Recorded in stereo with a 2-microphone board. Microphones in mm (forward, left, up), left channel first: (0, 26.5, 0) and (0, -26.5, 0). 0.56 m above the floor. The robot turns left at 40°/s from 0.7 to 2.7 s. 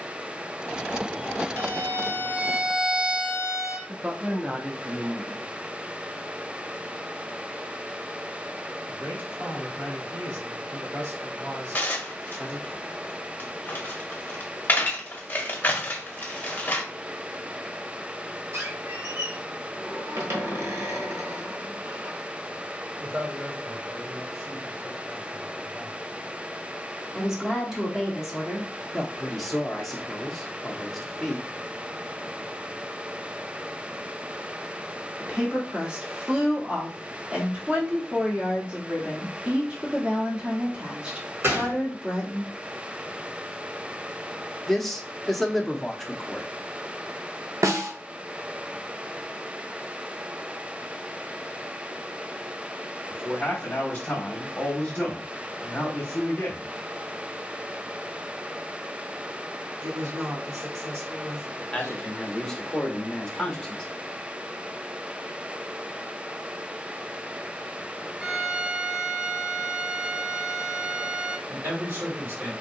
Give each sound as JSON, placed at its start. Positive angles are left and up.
{"t": 1.6, "sound": "a violin", "azimuth_deg": -115, "distance_m": 0.7}
{"t": 3.9, "sound": "a woman speaking", "side_deg": -20, "distance_m": 0.6}
{"t": 8.9, "sound": "a man speaking", "side_deg": -50, "distance_m": 1.8}
{"t": 11.8, "sound": "dishes clattering", "side_deg": 35, "distance_m": 0.8}
{"t": 18.5, "sound": "a squeak", "side_deg": -65, "distance_m": 1.1}
{"t": 23.0, "sound": "a man speaking", "side_deg": -40, "distance_m": 2.0}
{"t": 27.1, "sound": "a woman speaking", "side_deg": -10, "distance_m": 1.1}
{"t": 28.9, "sound": "a man speaking", "side_deg": 5, "distance_m": 0.6}
{"t": 35.2, "sound": "a woman speaking", "side_deg": -20, "distance_m": 1.0}
{"t": 41.4, "sound": "a gunshot", "side_deg": -45, "distance_m": 1.8}
{"t": 44.7, "sound": "a man speaking", "side_deg": 5, "distance_m": 0.6}
{"t": 47.6, "sound": "a snare drum", "side_deg": -75, "distance_m": 0.7}
{"t": 53.1, "sound": "a man speaking", "side_deg": 30, "distance_m": 1.1}
{"t": 59.8, "sound": "a woman speaking", "side_deg": -60, "distance_m": 1.8}
{"t": 61.7, "sound": "a man speaking", "side_deg": 15, "distance_m": 0.8}
{"t": 68.2, "sound": "a violin", "side_deg": -10, "distance_m": 1.1}
{"t": 71.5, "sound": "a man speaking", "side_deg": -50, "distance_m": 2.0}